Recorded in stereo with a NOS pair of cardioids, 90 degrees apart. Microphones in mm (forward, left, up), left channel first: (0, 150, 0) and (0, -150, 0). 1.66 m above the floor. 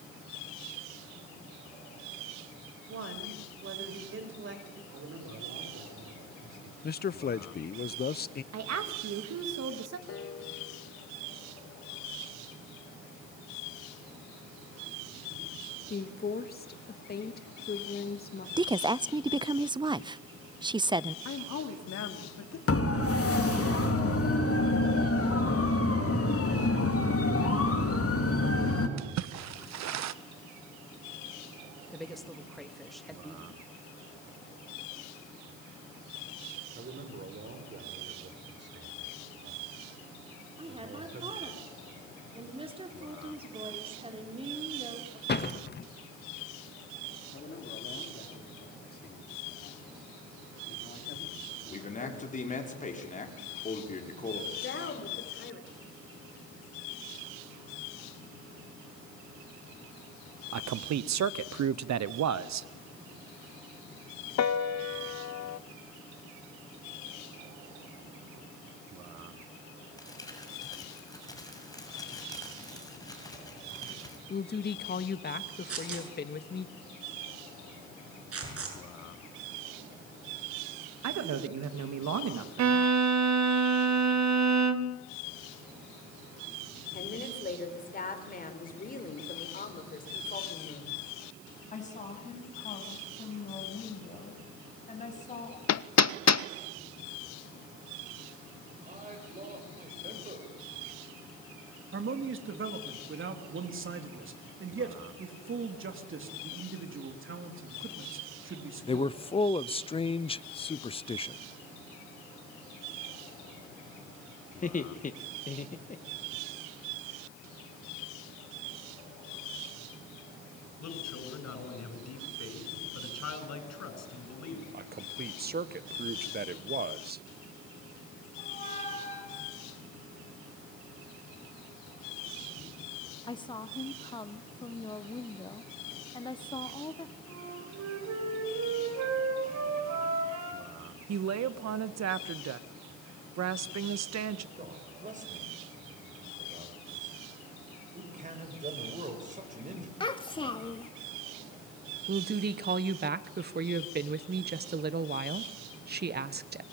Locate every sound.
2.9 s a woman speaking: 50° right, 6.5 m; by 4.8 s 35° right, 6 m
4.9 s a man speaking: 60° right, 6.5 m
6.8 s a man speaking: 35° left, 0.8 m
8.5 s a woman speaking: 55° right, 3 m
10.1 s a piano: 45° left, 3.5 m
15.9 s a woman speaking: 30° left, 3 m
18.6 s a woman speaking: 15° right, 0.6 m
21.2 s a woman speaking: 60° left, 4 m
22.7 s a siren: 50° left, 3.5 m
29.0 s a splash: 65° right, 1.2 m
31.9 s a woman speaking: straight ahead, 2.5 m
36.8 s a man speaking: 35° right, 5.5 m
40.6 s a woman speaking: 20° right, 5 m
45.3 s a door slam: 35° left, 1.9 m
47.3 s a man speaking: 30° left, 4.5 m
51.7 s a man speaking: 25° left, 5.5 m
54.5 s a woman speaking: 40° left, 6.5 m
60.5 s a man speaking: 65° right, 0.8 m
64.4 s a piano: 60° left, 1.1 m
70.0 s crumpling: 15° left, 6.5 m
74.3 s a woman speaking: 35° left, 2.0 m
75.7 s tearing paper: 50° right, 7 m
78.4 s a shout: 35° right, 9 m
81.0 s a man speaking: 65° right, 2.5 m
82.6 s a violin: 65° right, 0.9 m
86.9 s a woman speaking: 30° left, 5.5 m
91.7 s a woman speaking: 25° left, 9.5 m
95.7 s hammering: 65° left, 0.8 m
98.8 s a man speaking: 25° right, 9 m
101.9 s a man speaking: 40° right, 4 m
108.9 s a man speaking: 20° left, 0.6 m
114.5 s laughter: 25° left, 2 m
120.8 s a man speaking: 60° left, 7 m
124.7 s a man speaking: 30° right, 1.3 m
128.4 s a squeak: 25° left, 6 m
133.2 s a woman speaking: 15° left, 1.4 m
137.3 s a flute: 65° right, 9 m
141.1 s a woman speaking: 60° right, 1.5 m
144.6 s a man speaking: 25° right, 6.5 m
150.0 s a child speaking: 15° left, 2.0 m
152.1 s a woman speaking: 30° right, 1.3 m